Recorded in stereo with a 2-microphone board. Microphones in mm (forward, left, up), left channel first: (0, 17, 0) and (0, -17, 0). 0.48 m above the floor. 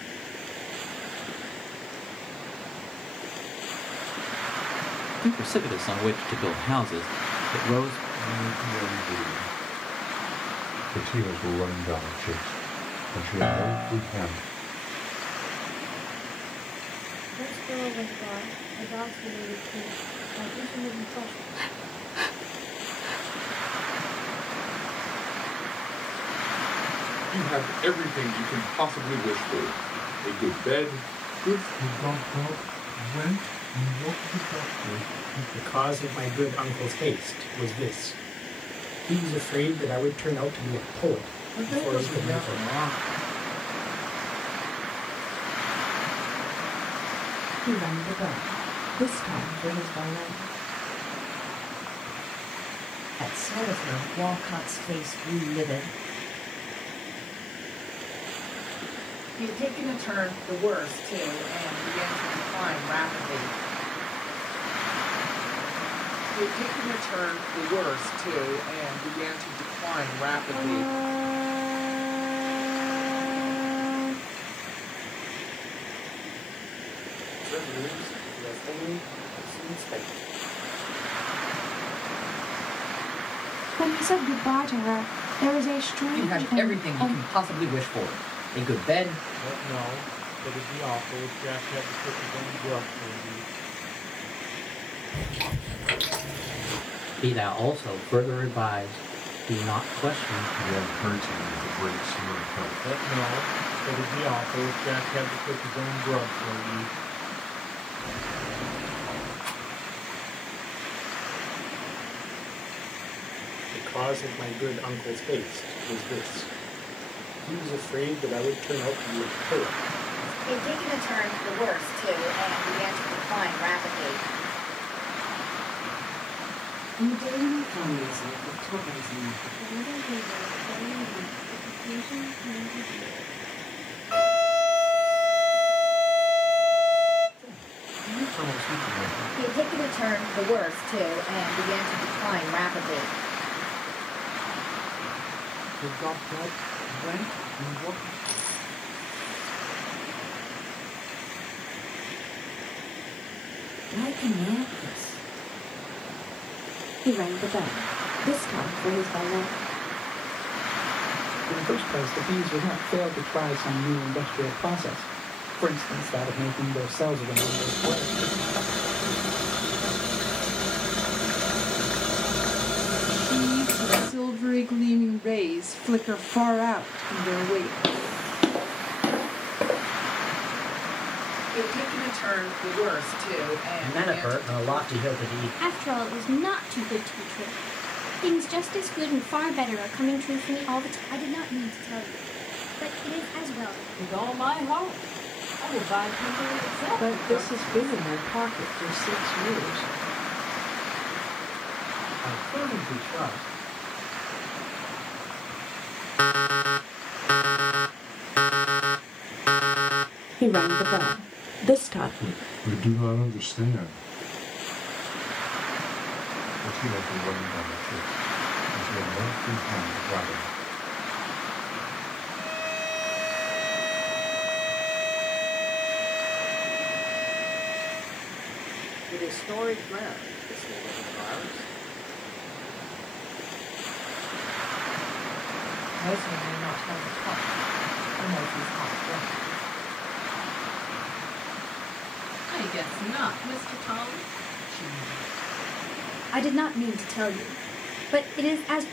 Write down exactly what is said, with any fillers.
Too precipitous on which to build houses, it rose... The tears were running down her cheeks, and she had no free hand. Let's go over the bar. The dogs will be too. I think we wouldn't trust them. You have everything you can possibly wish for. A good bed. Good food, doctor. Rent and walk to the doctor. The cause of my good uncle's haste was this. He was afraid that I would turn out to be a poet before he could make it. He rang the bell, this time for his valet. At sight of her, Walcott's face grew livid. He had taken a turn for the worse, too, and began to decline rapidly. He had taken a turn for the worse, too, and began to decline rapidly. Good news was only soon expected. When he said goodbye to her, there was a strange... You have everything you can possibly wish for. A good bed? Well, no, that would be awful if Jack had to cook his own grub for you. Be thou also further advised, do not question the encouraging of the great summer cup. But no, that would be awful if Jack had to cook his own grub for you. The cause of my good uncle's haste was this. He was afraid that I would turn out to be a poet. He had taken a turn for the worse, too, and began to decline rapidly. On the day when I found myself with tuppence in my pocket, another day was very weak, with occasion came to be. He had taken a turn for the worse, too, and began to decline rapidly. The doctor went and walked. Like a necklace. He rang the bell, this time for his valet. In the first place, the bees would not fail to try some new industrial process. For instance, that of making their cells of the work. Silvery gleaming rays flicker far out in their wake. He had taken a turn for the worse, too, and... Menafort on a lofty hill to the east. After all, it was not too good to be true. Things just as good and far better are coming true for me all the time. I did not mean to tell you, but it is as well. With all my heart, I will buy Kimberly itself. But this has been in my pocket for six years. I fervently trust. He rang the bell. This time. We do not understand. The tears were running down her cheeks, and she had no free hand to grab him. It is storied ground, this neighborhood of ours. Mosey may not have the cup, or Mosey's hot drink. I guess not, Mister Tom. I did not mean to tell you, but it is as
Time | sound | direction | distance
5.2 | a man speaking | centre (ahead or behind) | 0.7 m
8.2 | a man speaking | centre (ahead or behind) | 1.6 m
10.9 | a man speaking | 45° left (ahead or behind) | 1.4 m
13.4 | a piano | 75° right (ahead or behind) | 0.5 m
17.4 | a woman speaking | 15° left (ahead or behind) | 1.9 m
21.5 | breathing | 20° right (ahead or behind) | 0.6 m
27.3 | a man speaking | 25° left (ahead or behind) | 1.3 m
31.8 | a man speaking | 5° right (ahead or behind) | 3 m
35.5 | a man speaking | 5° left (ahead or behind) | 2.5 m
41.5 | a man speaking | 5° right (ahead or behind) | 2.5 m
47.7 | a woman speaking | centre (ahead or behind) | 3 m
53.2 | a woman speaking | centre (ahead or behind) | 1.0 m
59.4 | a woman speaking | 50° right (ahead or behind) | 1.6 m
66.3 | a woman speaking | 15° left (ahead or behind) | 1.0 m
70.5 | a flute | 65° right (ahead or behind) | 1.0 m
77.4 | a man speaking | 45° right (ahead or behind) | 1.7 m
83.8 | a woman speaking | 15° left (ahead or behind) | 0.8 m
86.2 | a man speaking | 15° right (ahead or behind) | 1.4 m
89.4 | a man speaking | 30° right (ahead or behind) | 1.3 m
95.1 | chewing | 50° right (ahead or behind) | 3 m
97.2 | a man speaking | 20° left (ahead or behind) | 1.1 m
100.6 | a man speaking | 35° right (ahead or behind) | 3 m
102.8 | a man speaking | 35° right (ahead or behind) | 1.7 m
108.0 | boiling | 25° right (ahead or behind) | 2.5 m
109.4 | a rattle | 5° left (ahead or behind) | 1.9 m
113.7 | a man speaking | 10° left (ahead or behind) | 1.2 m
120.5 | a woman speaking | 40° right (ahead or behind) | 2.5 m
127.0 | a woman speaking | 50° right (ahead or behind) | 1.3 m
129.6 | a woman speaking | 40° right (ahead or behind) | 3 m
134.1 | a violin | 35° right (ahead or behind) | 1.1 m
137.4 | a man speaking | 40° right (ahead or behind) | 2.5 m
139.4 | a woman speaking | 20° right (ahead or behind) | 1.7 m
145.8 | a man speaking | 20° right (ahead or behind) | 0.8 m
148.2 | a dropped coin | 60° left (ahead or behind) | 1.4 m
153.9 | a woman speaking | 50° right (ahead or behind) | 1.7 m
157.1 | a woman speaking | centre (ahead or behind) | 0.8 m
161.5 | a man speaking | 30° right (ahead or behind) | 1.5 m
167.4 | boiling | 25° left (ahead or behind) | 0.8 m
173.1 | a woman speaking | 10° right (ahead or behind) | 0.7 m
177.8 | footsteps | 30° left (ahead or behind) | 0.7 m
181.5 | a woman speaking | centre (ahead or behind) | 3 m
183.8 | a man speaking | 30° right (ahead or behind) | 1.6 m
185.6 | a woman speaking | 30° right (ahead or behind) | 0.8 m
191.1 | a woman speaking | 15° left (ahead or behind) | 0.7 m
194.0 | a woman speaking | 45° right (ahead or behind) | 2 m
197.0 | a woman speaking | 25° right (ahead or behind) | 1.5 m
202.2 | a man speaking | 35° right (ahead or behind) | 2.5 m
206.2 | an alarm clock | 55° left (ahead or behind) | 0.5 m
210.4 | a woman speaking | 20° left (ahead or behind) | 0.9 m
212.2 | a man speaking | 15° left (ahead or behind) | 1.1 m
216.6 | a man speaking | 35° right (ahead or behind) | 2.5 m
222.3 | a violin | 25° right (ahead or behind) | 1.4 m
229.1 | a man speaking | 40° left (ahead or behind) | 1.0 m
236.0 | a woman speaking | 50° right (ahead or behind) | 3 m
242.5 | a woman speaking | 50° right (ahead or behind) | 3 m
246.3 | a woman speaking | 20° right (ahead or behind) | 1.1 m